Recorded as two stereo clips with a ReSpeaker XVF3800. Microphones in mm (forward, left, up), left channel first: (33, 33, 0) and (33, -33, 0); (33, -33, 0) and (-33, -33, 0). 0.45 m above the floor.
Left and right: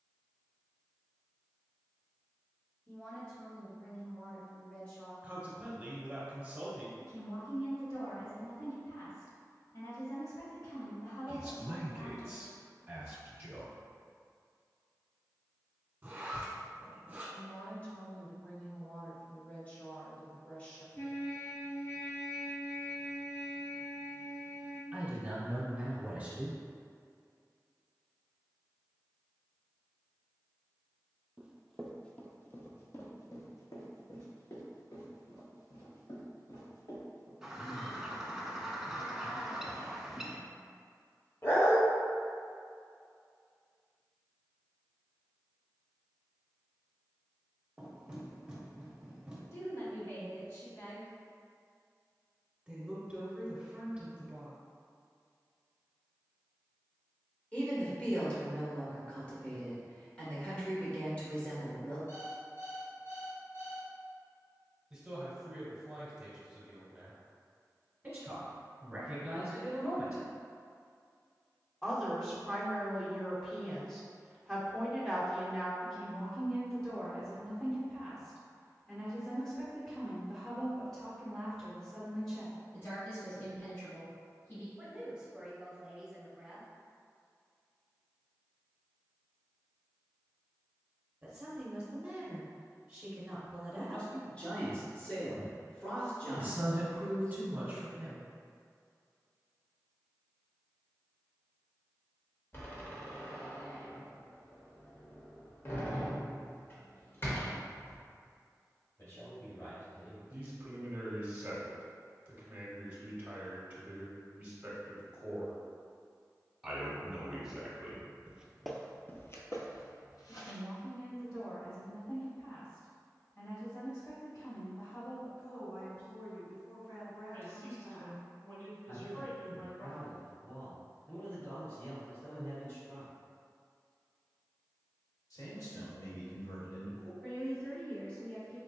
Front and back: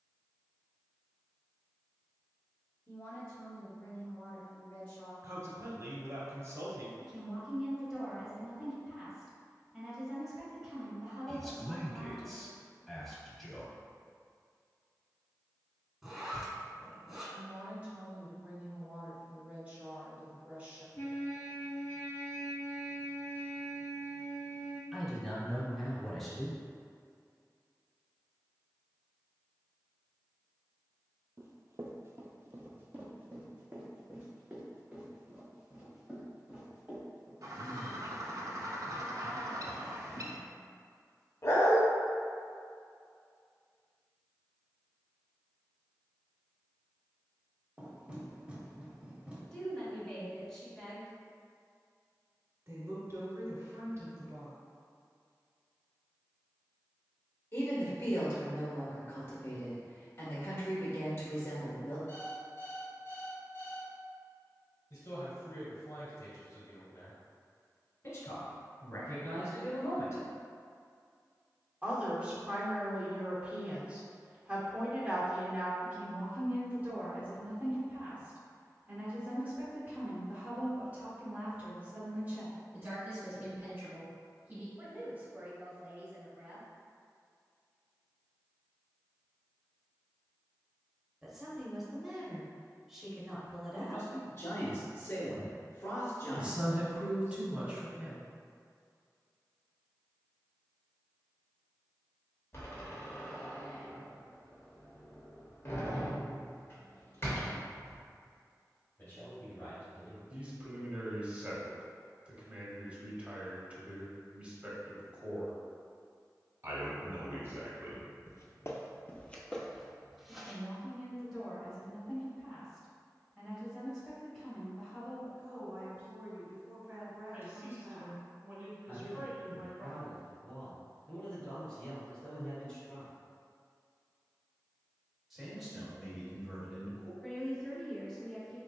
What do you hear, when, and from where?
2.9 s a woman speaking: 45° left, 1.0 m
5.2 s a man speaking: 155° right, 1.3 m
7.0 s a woman speaking: 95° left, 1.9 m
11.3 s a man speaking: 80° right, 0.9 m
16.0 s a zipper: 105° right, 1.1 m
17.4 s a woman speaking: 135° left, 0.9 m
20.9 s a trumpet: 50° left, 0.8 m
24.9 s a man speaking: 85° right, 1.0 m
31.4 s running footsteps: 155° right, 0.6 m; by 37.3 s 100° left, 3 m
37.4 s a bird: 170° right, 0.6 m
41.4 s a dog barking: 40° left, 0.8 m
47.8 s knocking: 140° right, 0.9 m
49.5 s a woman speaking: 70° left, 1.5 m
52.7 s a woman speaking: 160° right, 1.3 m
57.5 s a woman speaking: 25° left, 1.4 m
62.1 s an alarm clock: 50° left, 1.7 m
64.9 s a man speaking: 10° right, 1.3 m
68.0 s a man speaking: 25° right, 1.5 m
71.8 s a woman speaking: 160° left, 0.9 m
75.8 s a woman speaking: 170° left, 1.4 m
82.7 s a woman speaking: 130° left, 1.9 m
84.8 s a woman speaking: 150° right, 1.0 m
91.2 s a woman speaking: 100° right, 0.8 m
93.8 s a man speaking: 25° left, 1.3 m
96.3 s a woman speaking: 120° right, 0.9 m
102.5 s a door slam: 40° left, 0.9 m
109.0 s a man speaking: 45° left, 1.8 m
110.3 s a man speaking: 130° right, 0.8 m
116.6 s a man speaking: 165° right, 1.1 m
118.3 s footsteps: 20° right, 0.6 m; by 120.6 s 95° left, 1.1 m
120.3 s a woman speaking: 85° left, 1.9 m
125.4 s a woman speaking: 130° left, 1.8 m
127.3 s a woman speaking: 125° left, 1.9 m
128.9 s a man speaking: 65° left, 1.4 m
135.3 s a man speaking: 95° left, 1.5 m
137.2 s a woman speaking: 65° left, 0.8 m